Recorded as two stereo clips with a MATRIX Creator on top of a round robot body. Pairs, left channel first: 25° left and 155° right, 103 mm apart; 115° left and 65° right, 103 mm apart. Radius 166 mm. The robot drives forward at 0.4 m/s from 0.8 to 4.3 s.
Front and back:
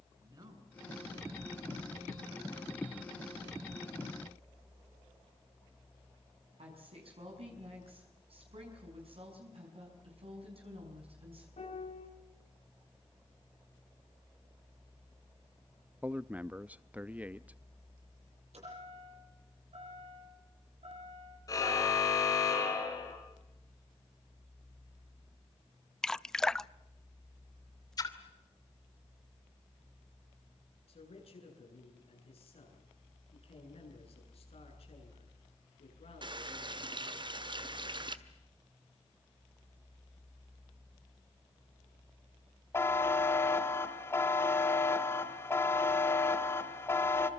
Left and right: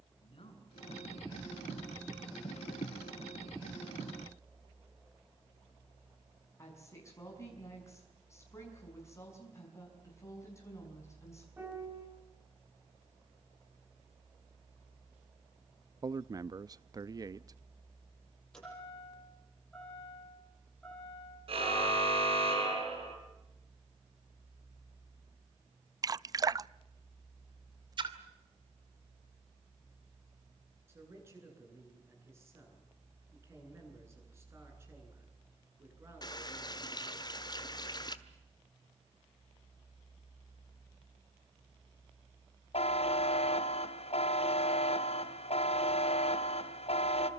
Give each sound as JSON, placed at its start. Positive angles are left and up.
{"t": 0.2, "sound": "a man speaking", "azimuth_deg": 150, "distance_m": 8.5}
{"t": 6.6, "sound": "a woman speaking", "azimuth_deg": 175, "distance_m": 6.0}
{"t": 11.6, "sound": "a piano", "azimuth_deg": 5, "distance_m": 9.5}
{"t": 16.0, "sound": "a man speaking", "azimuth_deg": -90, "distance_m": 0.7}
{"t": 18.5, "sound": "a chime", "azimuth_deg": -165, "distance_m": 9.5}
{"t": 21.5, "sound": "a car horn", "azimuth_deg": -35, "distance_m": 6.5}
{"t": 26.0, "sound": "dripping", "azimuth_deg": -60, "distance_m": 0.7}
{"t": 28.0, "sound": "a splash", "azimuth_deg": -30, "distance_m": 2.5}
{"t": 30.9, "sound": "a man speaking", "azimuth_deg": 0, "distance_m": 9.5}
{"t": 36.2, "sound": "a running tap", "azimuth_deg": 160, "distance_m": 1.6}
{"t": 42.7, "sound": "a buzzer", "azimuth_deg": 90, "distance_m": 1.6}